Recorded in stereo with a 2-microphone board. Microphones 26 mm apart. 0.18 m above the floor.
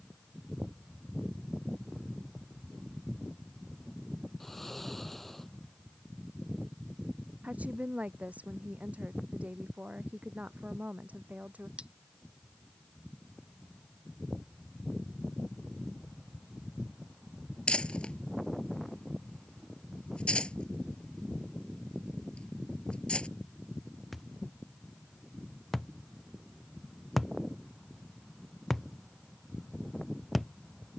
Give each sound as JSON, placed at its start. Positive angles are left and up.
{"t": 4.4, "sound": "snoring", "side_deg": 5}
{"t": 7.4, "sound": "a woman speaking", "side_deg": -70}
{"t": 11.8, "sound": "cutlery clinking", "side_deg": -45}
{"t": 17.7, "sound": "crumpling", "side_deg": 40}
{"t": 24.1, "sound": "a thud", "side_deg": 0}